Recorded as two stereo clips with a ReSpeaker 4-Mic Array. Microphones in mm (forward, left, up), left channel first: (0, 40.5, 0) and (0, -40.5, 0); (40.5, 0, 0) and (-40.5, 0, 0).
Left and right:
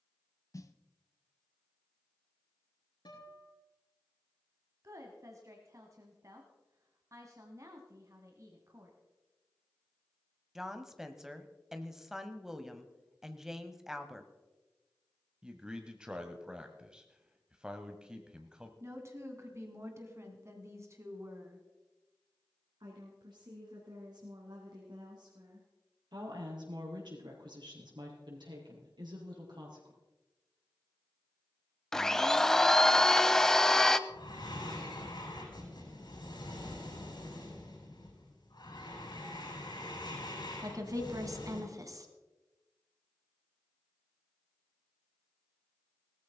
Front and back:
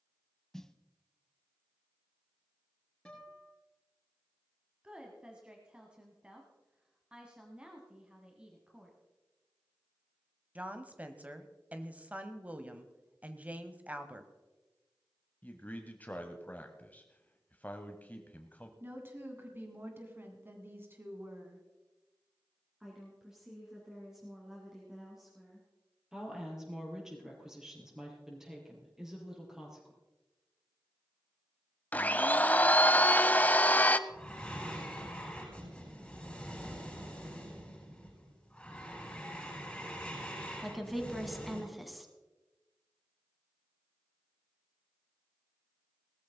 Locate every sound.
0.5 s a snare drum: 80° left, 0.7 m
3.0 s a guitar: 80° left, 7 m
4.8 s a woman speaking: 110° right, 1.5 m
10.6 s a woman speaking: 160° right, 1.0 m
15.4 s a man speaking: 30° right, 1.0 m
18.8 s a woman speaking: 130° right, 2.5 m
22.8 s a woman speaking: 95° right, 2.5 m
26.1 s a woman speaking: 95° right, 5 m
31.9 s a blender: 10° left, 0.6 m
34.1 s breathing: 80° left, 8 m
40.6 s a woman speaking: 90° right, 1.7 m